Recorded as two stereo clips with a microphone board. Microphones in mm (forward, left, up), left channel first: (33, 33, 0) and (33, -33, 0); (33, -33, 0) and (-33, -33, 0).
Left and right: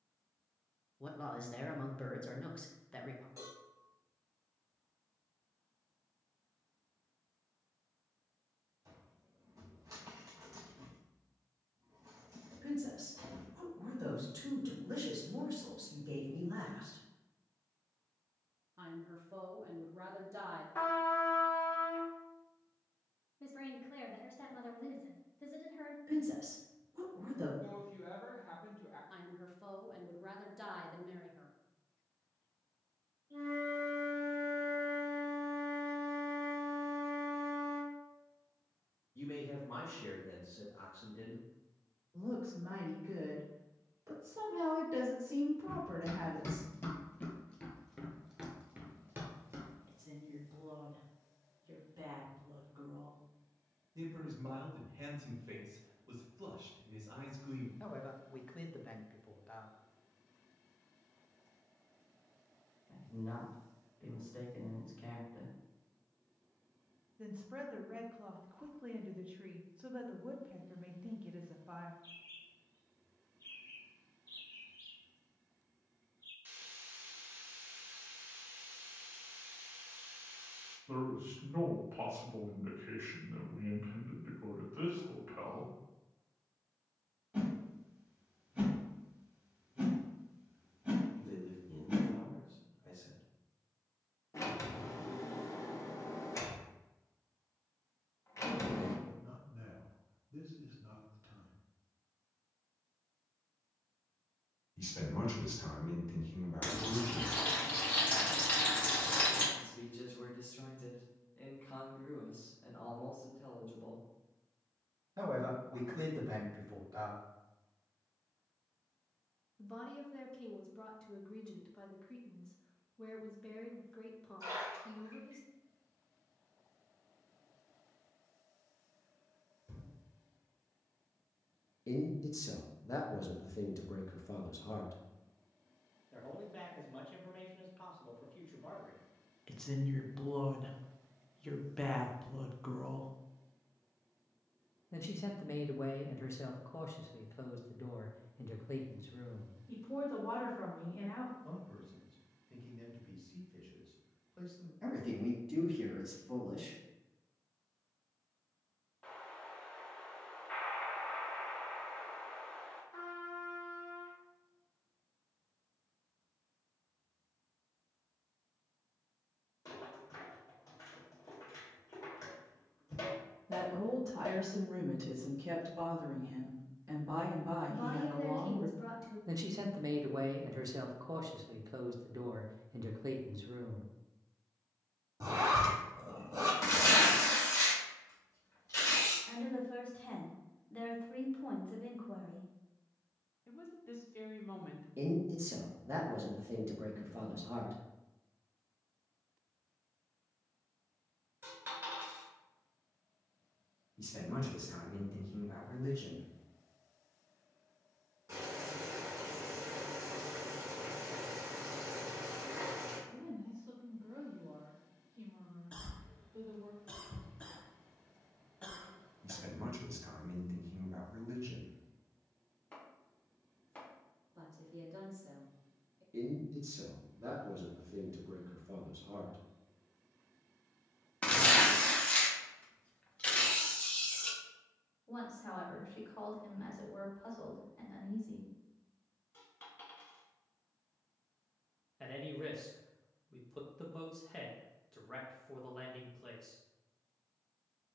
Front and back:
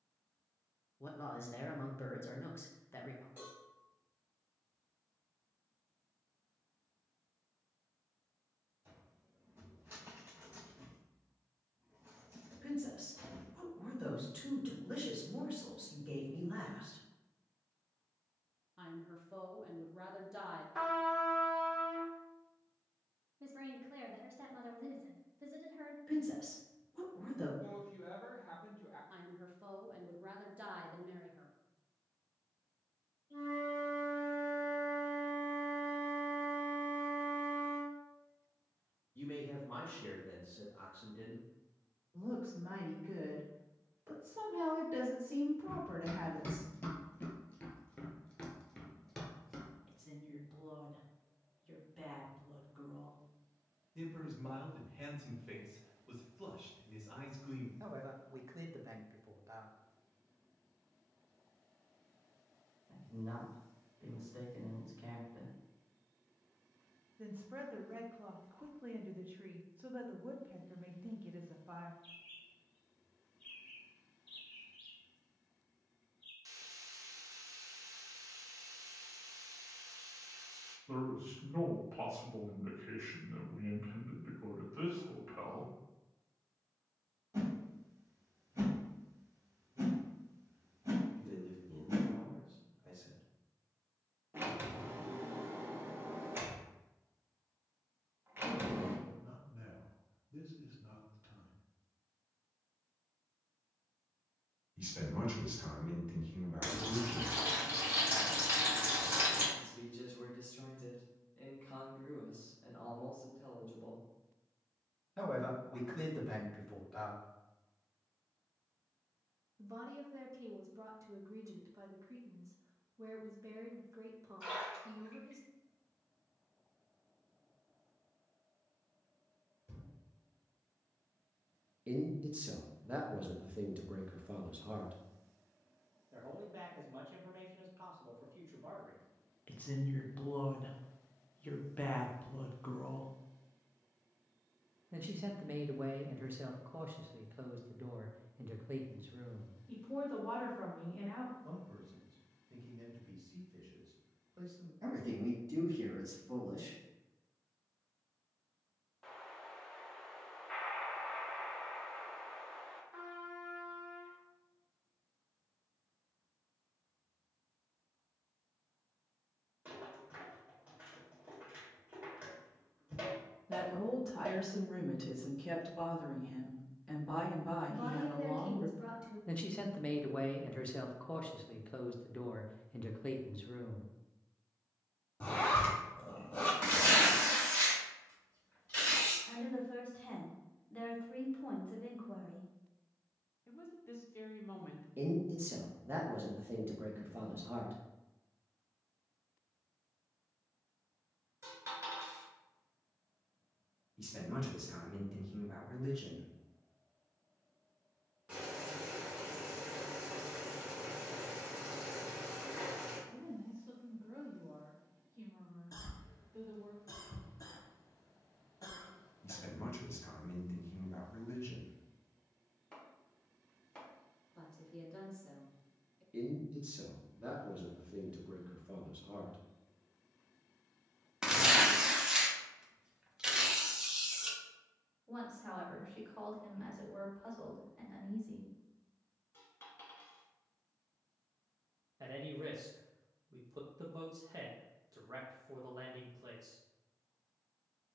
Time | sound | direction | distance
1.0 | a man speaking | 25° left | 0.6 m
3.4 | a cowbell | 120° right | 1.9 m
8.8 | a cupboard door | 120° right | 2.0 m
12.6 | a woman speaking | 105° right | 2.0 m
18.8 | a woman speaking | 100° right | 0.6 m
20.8 | a trumpet | 105° left | 0.8 m
23.4 | a woman speaking | 135° left | 0.8 m
26.1 | a woman speaking | 80° right | 0.8 m
27.6 | a woman speaking | 50° left | 0.9 m
29.1 | a woman speaking | 175° right | 0.5 m
33.3 | a flute | 125° right | 1.7 m
39.1 | a man speaking | 60° left | 1.6 m
42.1 | a woman speaking | 125° right | 1.9 m
45.7 | running footsteps | 60° left | 1.8 m
49.9 | a woman speaking | 90° right | 1.9 m
54.0 | a man speaking | 95° right | 1.3 m
57.8 | a man speaking | 155° left | 0.5 m
62.9 | a man speaking | 150° left | 1.3 m
67.2 | a woman speaking | 145° right | 0.5 m
72.0 | a bird | 80° left | 1.4 m
76.5 | frying | 145° right | 0.5 m
80.9 | a man speaking | 140° right | 1.7 m
87.3 | a whoosh | 155° right | 1.2 m
91.2 | a man speaking | 125° left | 1.2 m
94.3 | a sliding door | 130° left | 0.5 m
99.1 | a man speaking | 130° right | 1.9 m
104.8 | a man speaking | 110° left | 1.6 m
106.6 | frying | 140° left | 1.2 m
109.6 | a man speaking | 50° left | 1.1 m
115.2 | a man speaking | 85° right | 1.7 m
119.6 | a woman speaking | 160° left | 0.5 m
124.4 | a splash | 110° right | 1.7 m
129.7 | a thud | 125° right | 2.0 m
131.9 | a man speaking | 115° left | 0.6 m
136.1 | a man speaking | 155° left | 0.9 m
139.5 | a woman speaking | 15° left | 0.5 m
144.9 | a man speaking | 125° left | 0.6 m
149.7 | a woman speaking | 65° left | 1.2 m
151.4 | a man speaking | 170° left | 1.0 m
154.8 | a man speaking | 170° right | 1.4 m
159.0 | an explosion | 65° left | 0.6 m
162.9 | a trumpet | 115° left | 1.2 m
169.7 | a rattle | 115° left | 1.4 m
173.5 | a woman speaking | 95° right | 1.2 m
177.7 | a woman speaking | 105° left | 1.4 m
179.3 | a man speaking | 70° right | 0.5 m
185.2 | a zipper | 70° right | 0.9 m
186.6 | tearing paper | 65° left | 1.5 m
189.3 | a woman speaking | 45° left | 0.8 m
193.5 | a woman speaking | 40° left | 0.6 m
195.0 | a man speaking | 130° right | 0.8 m
201.4 | a dropped coin | 140° right | 1.9 m
204.0 | a man speaking | 95° left | 1.5 m
208.3 | boiling | 110° right | 1.5 m
213.1 | a woman speaking | 125° right | 1.6 m
215.7 | a cough | 20° left | 0.8 m
219.2 | a man speaking | 50° right | 0.8 m
222.7 | chopping | 50° left | 0.9 m
224.3 | a woman speaking | 80° right | 1.6 m
226.1 | a man speaking | 115° right | 0.9 m
231.2 | tearing paper | 120° left | 0.6 m
235.1 | a woman speaking | 105° left | 1.6 m
239.3 | a dropped coin | 45° left | 1.3 m
242.0 | a man speaking | 170° left | 0.5 m